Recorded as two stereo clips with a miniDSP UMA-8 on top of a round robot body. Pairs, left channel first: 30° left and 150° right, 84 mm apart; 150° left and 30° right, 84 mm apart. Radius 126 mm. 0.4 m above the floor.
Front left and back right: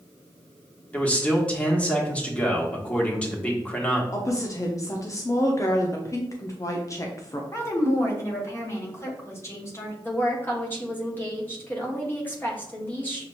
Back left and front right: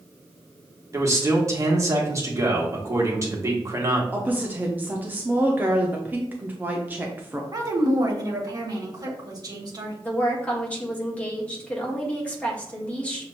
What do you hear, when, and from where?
0.9 s a man speaking: 35° right, 1.5 m
4.1 s a woman speaking: 25° left, 0.9 m
7.5 s a woman speaking: 15° right, 1.6 m
10.0 s a woman speaking: 85° left, 1.6 m